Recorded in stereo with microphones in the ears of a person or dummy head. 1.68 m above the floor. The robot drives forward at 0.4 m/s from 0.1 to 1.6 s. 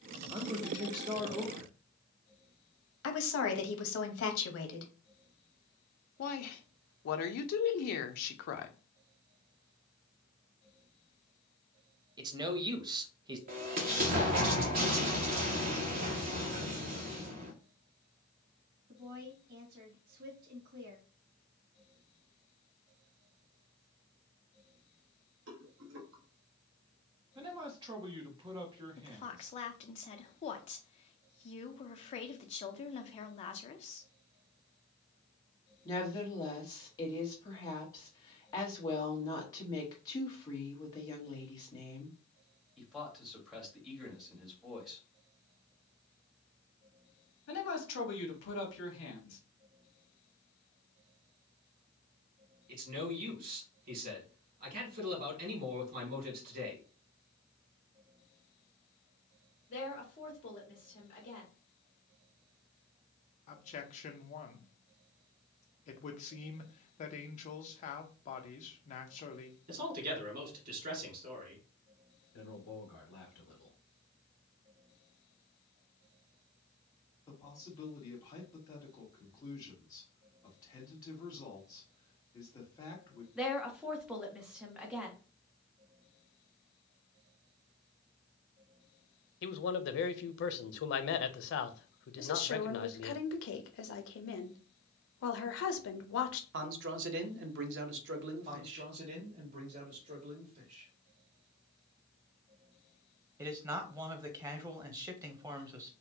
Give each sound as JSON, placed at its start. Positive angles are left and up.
{"t": 0.3, "sound": "a man speaking", "side_deg": -20, "distance_m": 0.5}
{"t": 3.0, "sound": "a woman speaking", "side_deg": 85, "distance_m": 0.9}
{"t": 6.2, "sound": "a woman speaking", "side_deg": 65, "distance_m": 0.6}
{"t": 12.2, "sound": "a man speaking", "side_deg": -25, "distance_m": 0.6}
{"t": 13.5, "sound": "an explosion", "side_deg": -30, "distance_m": 0.8}
{"t": 18.9, "sound": "a woman speaking", "side_deg": -60, "distance_m": 1.9}
{"t": 25.5, "sound": "a rattle", "side_deg": -60, "distance_m": 1.0}
{"t": 27.4, "sound": "a man speaking", "side_deg": -20, "distance_m": 0.8}
{"t": 29.0, "sound": "a woman speaking", "side_deg": 40, "distance_m": 0.6}
{"t": 35.9, "sound": "a woman speaking", "side_deg": 25, "distance_m": 1.2}
{"t": 42.8, "sound": "a man speaking", "side_deg": 5, "distance_m": 1.3}
{"t": 47.5, "sound": "a man speaking", "side_deg": 75, "distance_m": 1.3}
{"t": 52.7, "sound": "a man speaking", "side_deg": -55, "distance_m": 1.8}
{"t": 59.7, "sound": "a woman speaking", "side_deg": 50, "distance_m": 1.8}
{"t": 63.5, "sound": "a man speaking", "side_deg": 45, "distance_m": 0.7}
{"t": 69.7, "sound": "a man speaking", "side_deg": -50, "distance_m": 1.7}
{"t": 72.3, "sound": "a man speaking", "side_deg": 80, "distance_m": 1.8}
{"t": 77.3, "sound": "a man speaking", "side_deg": 25, "distance_m": 1.4}
{"t": 83.3, "sound": "a woman speaking", "side_deg": 0, "distance_m": 0.8}
{"t": 89.4, "sound": "a man speaking", "side_deg": 65, "distance_m": 0.6}
{"t": 92.2, "sound": "a woman speaking", "side_deg": 80, "distance_m": 0.7}
{"t": 96.5, "sound": "a man speaking", "side_deg": -75, "distance_m": 0.8}
{"t": 98.5, "sound": "a man speaking", "side_deg": -50, "distance_m": 1.8}
{"t": 103.4, "sound": "a man speaking", "side_deg": -20, "distance_m": 0.7}